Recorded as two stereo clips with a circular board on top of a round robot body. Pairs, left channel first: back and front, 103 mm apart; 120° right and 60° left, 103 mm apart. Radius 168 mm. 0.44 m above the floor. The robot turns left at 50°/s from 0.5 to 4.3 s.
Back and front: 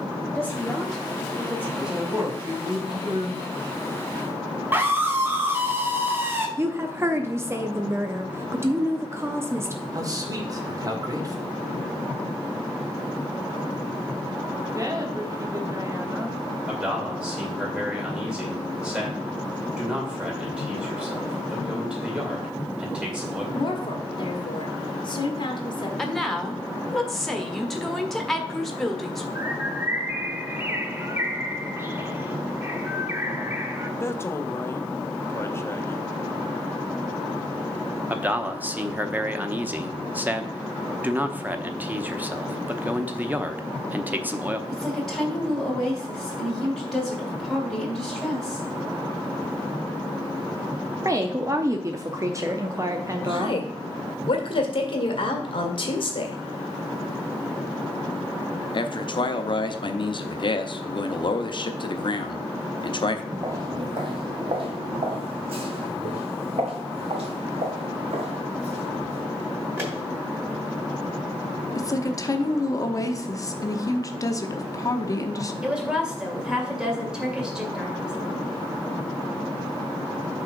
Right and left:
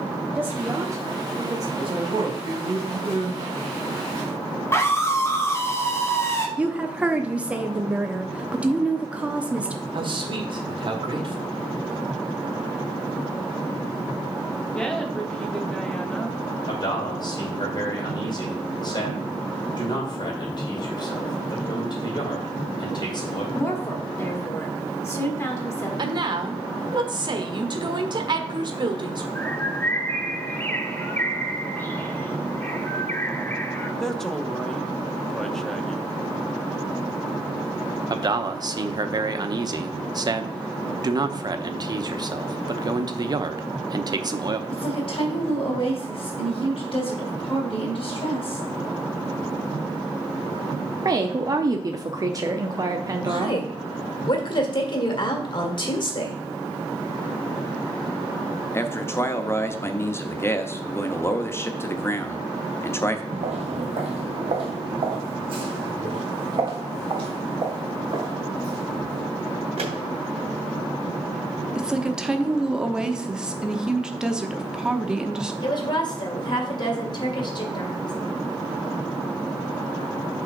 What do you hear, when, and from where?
0.3 s a woman speaking: 115° left, 1.5 m; by 1.7 s 60° left, 1.5 m
1.8 s a man speaking: 85° left, 2.5 m; by 3.7 s 15° right, 2.5 m
4.7 s a scream: 65° right, 2 m
6.6 s a woman speaking: straight ahead, 1.0 m
9.9 s a man speaking: 45° left, 2.0 m
14.8 s a woman speaking: 40° right, 1.4 m
16.7 s a man speaking: 85° right, 3 m
23.5 s a woman speaking: 170° right, 1.7 m
26.0 s a woman speaking: 95° left, 1.5 m
29.4 s a bird: 60° right, 1.2 m
34.0 s a man speaking: 155° left, 0.9 m
38.1 s a man speaking: 65° left, 1.0 m
44.7 s a woman speaking: 90° right, 3 m
51.0 s a woman speaking: 35° left, 0.9 m
53.2 s a woman speaking: 155° right, 2 m
58.7 s a man speaking: straight behind, 1.0 m
63.3 s footsteps: 65° left, 0.7 m; by 69.2 s 10° left, 3.5 m
69.8 s a microwave: 70° left, 2.5 m
71.8 s a woman speaking: 140° left, 1.1 m
75.6 s a woman speaking: 80° right, 2.5 m